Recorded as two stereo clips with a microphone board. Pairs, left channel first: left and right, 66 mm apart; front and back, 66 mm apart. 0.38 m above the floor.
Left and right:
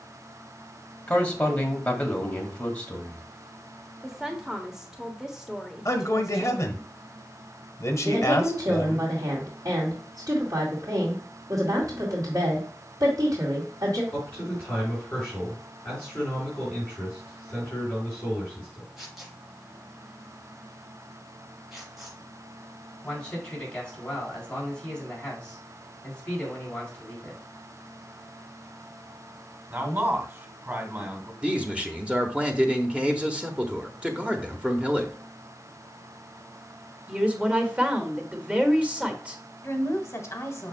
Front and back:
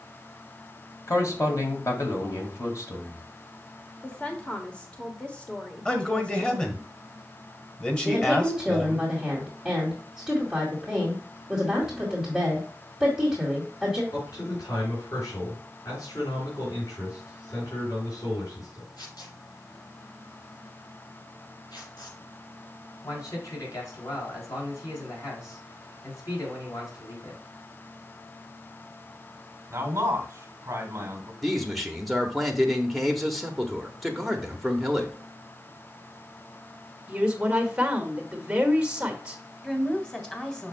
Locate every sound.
1.1 s a man speaking: 25° left, 1.8 m
4.0 s a woman speaking: 20° right, 1.2 m
5.8 s a man speaking: 65° left, 1.4 m
8.1 s a woman speaking: 90° right, 2.5 m
14.1 s a man speaking: 20° left, 4.5 m
19.0 s tearing paper: 5° right, 4 m
23.0 s a man speaking: 15° left, 4 m
29.7 s a man speaking: 140° right, 2 m
31.4 s a man speaking: 95° right, 1.1 m
37.1 s a woman speaking: 130° right, 1.4 m
39.6 s a woman speaking: 70° left, 1.6 m